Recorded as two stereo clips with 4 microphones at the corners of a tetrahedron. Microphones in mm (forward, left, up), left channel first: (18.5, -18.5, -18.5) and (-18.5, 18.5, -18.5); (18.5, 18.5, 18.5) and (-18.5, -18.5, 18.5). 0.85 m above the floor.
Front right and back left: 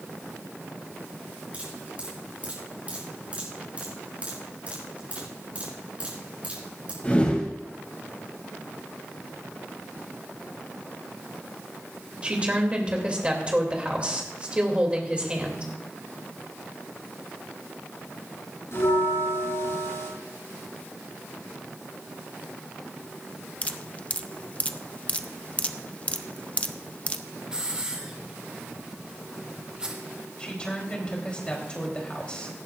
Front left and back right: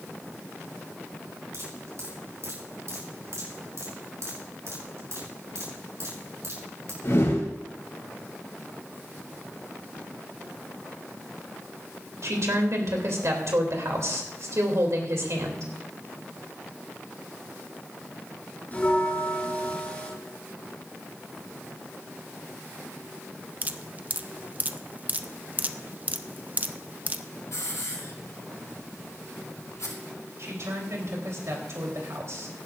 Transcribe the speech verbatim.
She turned and took a step toward the house, still holding his hand. She turned and took a step toward the house,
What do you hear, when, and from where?
1.5 s dripping: 160° right, 6 m
7.0 s a whoosh: 15° left, 2.5 m
12.2 s a woman speaking: 160° right, 2.5 m
18.7 s a bell: 15° right, 6 m
23.6 s dripping: 95° right, 0.6 m
27.5 s a hiss: 65° left, 3.5 m
30.4 s a woman speaking: 115° right, 3.5 m